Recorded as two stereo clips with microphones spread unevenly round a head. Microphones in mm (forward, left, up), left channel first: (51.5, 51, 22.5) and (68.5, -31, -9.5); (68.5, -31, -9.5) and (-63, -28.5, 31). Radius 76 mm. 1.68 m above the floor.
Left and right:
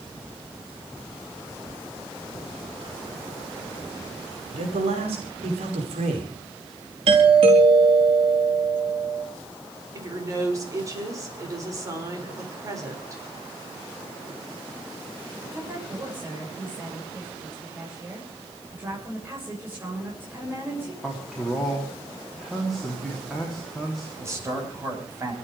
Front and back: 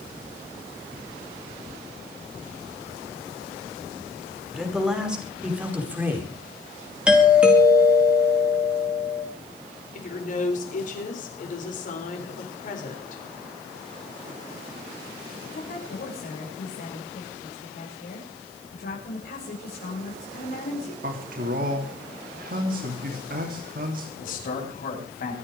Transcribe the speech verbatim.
But at the last, he felt afraid. If your nose itches, it is a sign of a present. Check that board, sir, he said with the cashier. The draft on the passage is strong enough to cut a man into. After all, Hansen is as handsome. The stark heart fact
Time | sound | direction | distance
4.5 | a man speaking | 95° right | 5.5 m
7.1 | a doorbell | 95° right | 4.5 m
9.9 | a woman speaking | 25° right | 7 m
15.5 | a woman speaking | 10° right | 6.5 m
21.0 | a man speaking | 170° right | 3 m
24.2 | a man speaking | 20° right | 9 m